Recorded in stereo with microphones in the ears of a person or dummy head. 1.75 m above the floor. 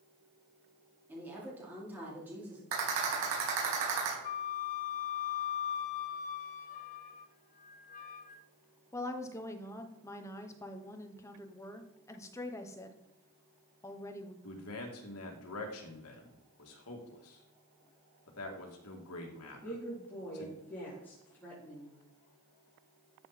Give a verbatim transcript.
In the effort to untie the Jesus... While I was going on, mine eyes by one encountered were, and straight I said, already... To advance in that direction, then, was hopeless. But that was no great matter. Bigger boy advanced, threatening.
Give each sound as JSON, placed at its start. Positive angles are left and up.
{"t": 1.1, "sound": "a woman speaking", "side_deg": -10, "distance_m": 4.5}
{"t": 2.7, "sound": "a rattle", "side_deg": -75, "distance_m": 4.5}
{"t": 4.2, "sound": "a flute", "side_deg": 40, "distance_m": 0.7}
{"t": 8.9, "sound": "a woman speaking", "side_deg": 15, "distance_m": 1.3}
{"t": 14.4, "sound": "a man speaking", "side_deg": 80, "distance_m": 2.5}
{"t": 19.5, "sound": "a woman speaking", "side_deg": 10, "distance_m": 4.0}